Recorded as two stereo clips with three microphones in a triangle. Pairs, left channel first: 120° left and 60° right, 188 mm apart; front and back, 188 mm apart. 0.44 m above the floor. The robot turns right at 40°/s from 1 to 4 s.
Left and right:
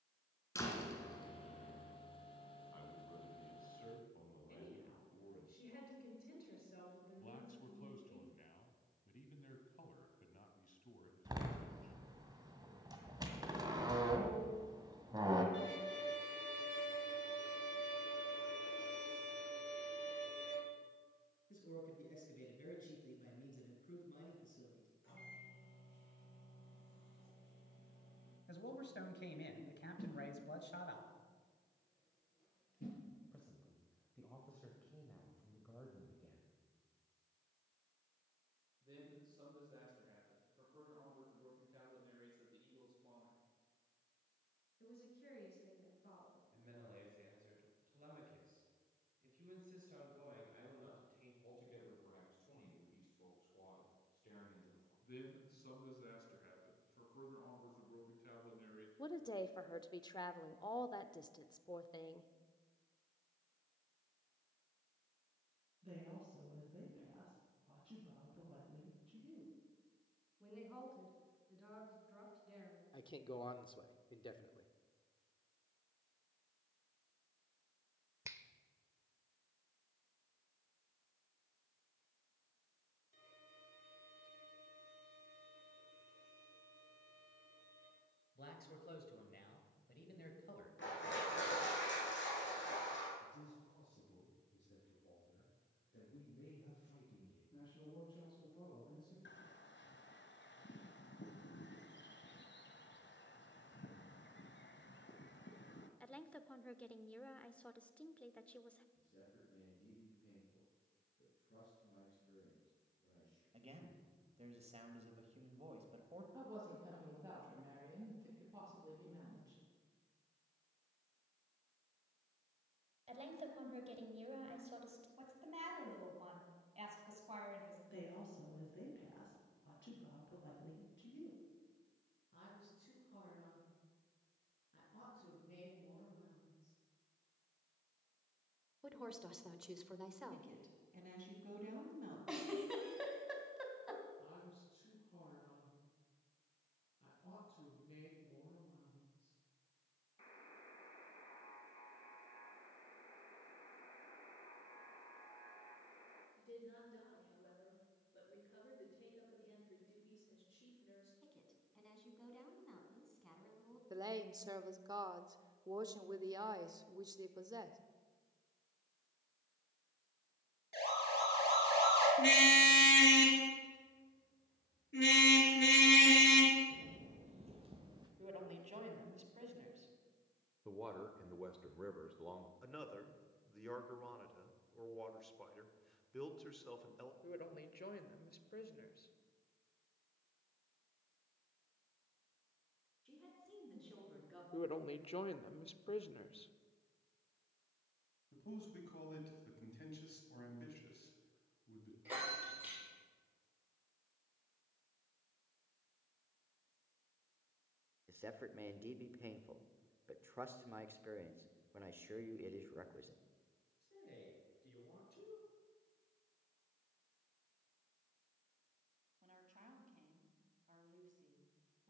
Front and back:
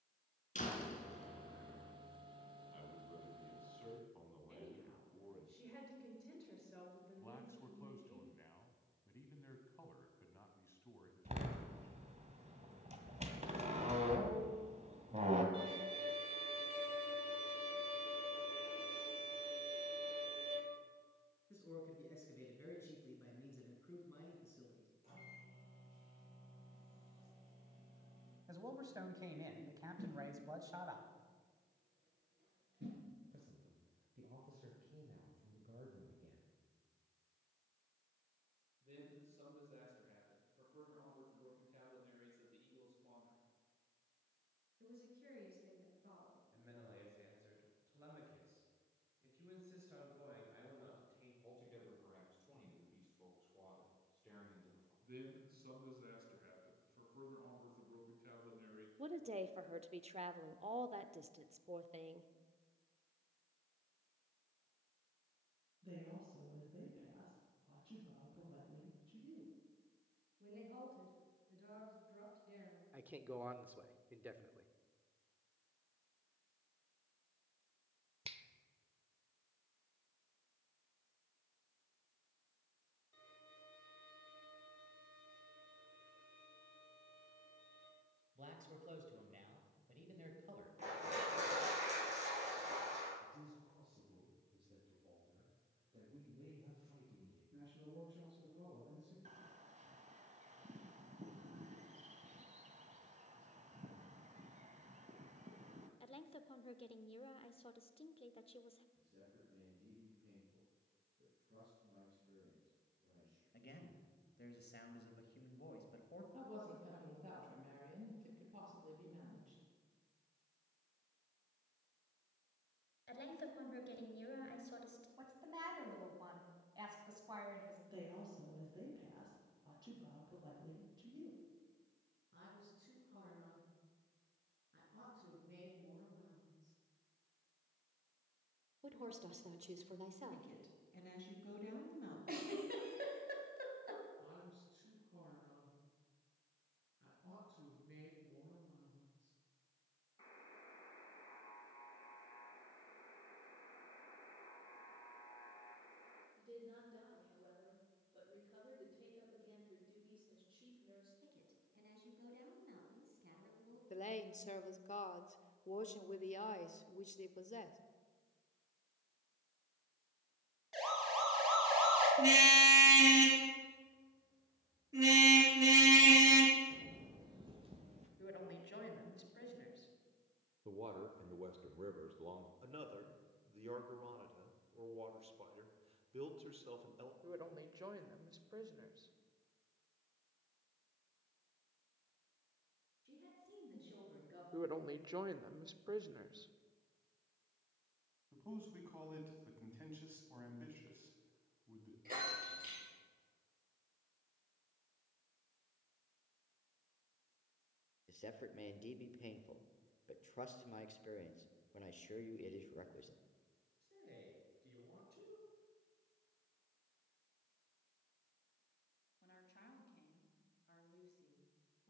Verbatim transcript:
I would rather be insert on the leg Anyhow, or in she had to content herself with the notes Blacks were being close to him painted. now, but even their color could not restore him to his position. This ore could be excavated very cheaply by means of improved mining facilities. As Wolverstone came in, the captain raised bloodshot eyes. Presently, the officer came out from the guard room again. Then some disaster happened, for further onward the broken capillaries of the eagle squandered. There was a curious thing that followed. And Menelaus answered, Telemachus, if you insist on going, I will not detain you. Altogether, perhaps twenty of the beast folk squatted, staring into the fire. Then some disaster happened, for further onward the broken capillaries. What a day for her to be traveling all that distance, poor thing. They also, as they passed, ought you bow politely to you. When they halted, the dogs dropped down. I can't go on this way indefinitely. Blacks were close to him now, but even their color. It is possible, he said to Alder, that we may have fighting here. National war chants will follow in a second. At length, upon her getting nearer, I saw distinctly that she was... This effort may indeed be painful, but trust my experience when I... Again, there is a sound as of a human voice, but horse... I wasn't coming without her, Marion, if it could possibly be managed. At length, upon her getting nearer, I saw dist... What's the matter, little one? Asked the squire in his... They also, as they passed, ought to bow politely to you. I was too hard on her. I ought to have made more allowance. What horse dost thou choose for thyself? Take it, and as you go down the mountain... I was too hard on her. I ought to have made more allowance. She did not die, however, but recovered to take up again her duties as chief nurse. Take it, and as you go down the mountain, scatter a little... The lane serve as guards, watching with the eyes which they possess. Who had only joined them as prisoners. The water in the western rivers long... Another, the Argyroneta, or water spider, builds herself an ele... Who had only joined them as prisoners. She had seen the children go... Who had only joined them as prisoners. Suppose we call it the contentious or ambitious. Would the... This effort may indeed be painful, but trust to my experience when I assure you it is requisite. Say, do you want to? When our child came, our Lucy,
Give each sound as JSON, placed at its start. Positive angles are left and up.
{"t": 0.6, "sound": "a door slam", "azimuth_deg": 45, "distance_m": 3.0}
{"t": 2.7, "sound": "a man speaking", "azimuth_deg": 40, "distance_m": 4.0}
{"t": 4.5, "sound": "a woman speaking", "azimuth_deg": 85, "distance_m": 7.5}
{"t": 7.2, "sound": "a man speaking", "azimuth_deg": 75, "distance_m": 2.5}
{"t": 11.2, "sound": "a door slam", "azimuth_deg": -130, "distance_m": 2.0}
{"t": 15.5, "sound": "a violin", "azimuth_deg": 115, "distance_m": 7.0}
{"t": 21.5, "sound": "a man speaking", "azimuth_deg": 75, "distance_m": 6.5}
{"t": 25.0, "sound": "a microwave", "azimuth_deg": 125, "distance_m": 8.0}
{"t": 28.5, "sound": "a man speaking", "azimuth_deg": 110, "distance_m": 2.5}
{"t": 30.0, "sound": "a whoosh", "azimuth_deg": 155, "distance_m": 7.5}
{"t": 33.3, "sound": "a man speaking", "azimuth_deg": -160, "distance_m": 2.0}
{"t": 38.8, "sound": "a man speaking", "azimuth_deg": -130, "distance_m": 7.0}
{"t": 44.8, "sound": "a woman speaking", "azimuth_deg": 150, "distance_m": 7.5}
{"t": 46.5, "sound": "a man speaking", "azimuth_deg": -105, "distance_m": 6.5}
{"t": 51.4, "sound": "a man speaking", "azimuth_deg": 90, "distance_m": 9.0}
{"t": 55.0, "sound": "a man speaking", "azimuth_deg": 150, "distance_m": 4.0}
{"t": 59.0, "sound": "a woman speaking", "azimuth_deg": 170, "distance_m": 0.8}
{"t": 65.8, "sound": "a woman speaking", "azimuth_deg": -120, "distance_m": 6.5}
{"t": 70.4, "sound": "a woman speaking", "azimuth_deg": -145, "distance_m": 6.0}
{"t": 72.9, "sound": "a man speaking", "azimuth_deg": 110, "distance_m": 0.9}
{"t": 78.2, "sound": "a finger snap", "azimuth_deg": -130, "distance_m": 0.9}
{"t": 83.1, "sound": "a violin", "azimuth_deg": 80, "distance_m": 5.5}
{"t": 88.3, "sound": "a man speaking", "azimuth_deg": 140, "distance_m": 3.0}
{"t": 90.8, "sound": "crushing", "azimuth_deg": 130, "distance_m": 6.5}
{"t": 93.2, "sound": "a man speaking", "azimuth_deg": 120, "distance_m": 8.0}
{"t": 97.5, "sound": "a man speaking", "azimuth_deg": -175, "distance_m": 4.5}
{"t": 99.2, "sound": "a bird", "azimuth_deg": 130, "distance_m": 1.3}
{"t": 106.0, "sound": "a woman speaking", "azimuth_deg": 40, "distance_m": 1.0}
{"t": 109.0, "sound": "a man speaking", "azimuth_deg": 145, "distance_m": 6.5}
{"t": 113.5, "sound": "a man speaking", "azimuth_deg": -10, "distance_m": 2.5}
{"t": 116.3, "sound": "a woman speaking", "azimuth_deg": -135, "distance_m": 8.0}
{"t": 123.1, "sound": "a woman speaking", "azimuth_deg": -5, "distance_m": 3.0}
{"t": 125.2, "sound": "a woman speaking", "azimuth_deg": -115, "distance_m": 4.0}
{"t": 127.9, "sound": "a woman speaking", "azimuth_deg": 110, "distance_m": 8.0}
{"t": 132.3, "sound": "a woman speaking", "azimuth_deg": 155, "distance_m": 6.0}
{"t": 138.8, "sound": "a woman speaking", "azimuth_deg": -145, "distance_m": 1.6}
{"t": 140.3, "sound": "a woman speaking", "azimuth_deg": -30, "distance_m": 3.0}
{"t": 142.3, "sound": "a giggle", "azimuth_deg": -145, "distance_m": 3.0}
{"t": 144.2, "sound": "a woman speaking", "azimuth_deg": 175, "distance_m": 6.5}
{"t": 150.2, "sound": "a buzzer", "azimuth_deg": 65, "distance_m": 3.0}
{"t": 156.4, "sound": "a woman speaking", "azimuth_deg": 115, "distance_m": 10.0}
{"t": 161.2, "sound": "a woman speaking", "azimuth_deg": -155, "distance_m": 4.0}
{"t": 163.9, "sound": "a woman speaking", "azimuth_deg": -5, "distance_m": 0.9}
{"t": 170.7, "sound": "a siren", "azimuth_deg": 90, "distance_m": 6.0}
{"t": 172.2, "sound": "a car horn", "azimuth_deg": 110, "distance_m": 4.5}
{"t": 176.7, "sound": "footsteps", "azimuth_deg": -100, "distance_m": 3.0}
{"t": 178.2, "sound": "a woman speaking", "azimuth_deg": -10, "distance_m": 3.0}
{"t": 180.7, "sound": "a man speaking", "azimuth_deg": -145, "distance_m": 1.1}
{"t": 182.6, "sound": "a man speaking", "azimuth_deg": -150, "distance_m": 1.7}
{"t": 187.2, "sound": "a woman speaking", "azimuth_deg": 115, "distance_m": 1.4}
{"t": 193.1, "sound": "a woman speaking", "azimuth_deg": -155, "distance_m": 7.5}
{"t": 194.5, "sound": "a woman speaking", "azimuth_deg": 135, "distance_m": 0.8}
{"t": 198.3, "sound": "a man speaking", "azimuth_deg": 100, "distance_m": 3.5}
{"t": 202.1, "sound": "a bell", "azimuth_deg": -140, "distance_m": 8.0}
{"t": 208.1, "sound": "a man speaking", "azimuth_deg": 10, "distance_m": 1.1}
{"t": 213.8, "sound": "a man speaking", "azimuth_deg": 150, "distance_m": 6.0}
{"t": 219.2, "sound": "a woman speaking", "azimuth_deg": -20, "distance_m": 3.0}